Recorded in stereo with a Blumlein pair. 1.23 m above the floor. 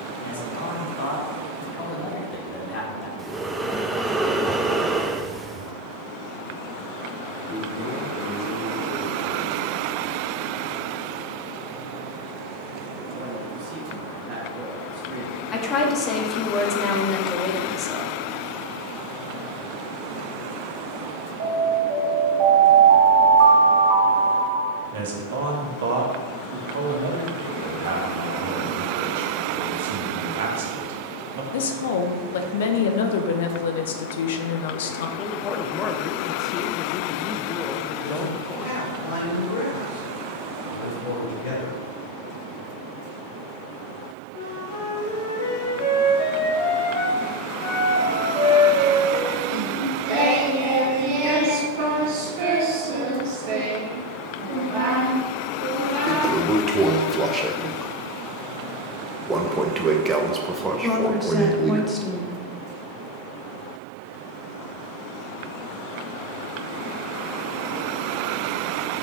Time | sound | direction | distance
0.2 | a man speaking | 70° left | 3 m
3.2 | breathing | 10° right | 0.6 m
7.5 | a man speaking | 40° left | 2.5 m
13.1 | a man speaking | 35° right | 2.5 m
15.5 | a woman speaking | 25° left | 1.6 m
21.4 | an alarm | 40° right | 3 m
24.9 | a man speaking | 60° right | 2.0 m
31.5 | a woman speaking | 55° left | 1.0 m
35.2 | a man speaking | 30° left | 0.8 m
38.0 | a man speaking | 40° left | 3.5 m
44.3 | a flute | 55° left | 3.5 m
49.5 | singing | 45° right | 2 m
56.1 | a toilet flushing | 10° right | 1.0 m
60.8 | a woman speaking | 5° left | 1.8 m